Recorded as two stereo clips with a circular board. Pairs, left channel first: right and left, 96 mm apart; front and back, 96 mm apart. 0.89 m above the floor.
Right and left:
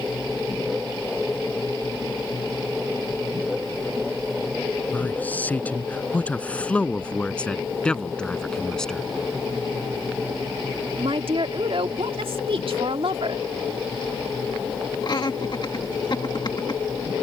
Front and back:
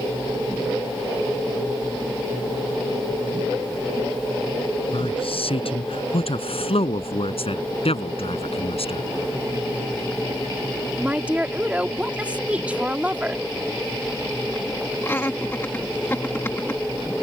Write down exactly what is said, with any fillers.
My Satan, what a flow of words that devil driver can muster. My dear Udo, what a speech for a lover.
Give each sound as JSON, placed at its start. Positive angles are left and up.
{"t": 4.9, "sound": "a man speaking", "azimuth_deg": -20}
{"t": 11.0, "sound": "a woman speaking", "azimuth_deg": 105}
{"t": 15.0, "sound": "laughter", "azimuth_deg": -60}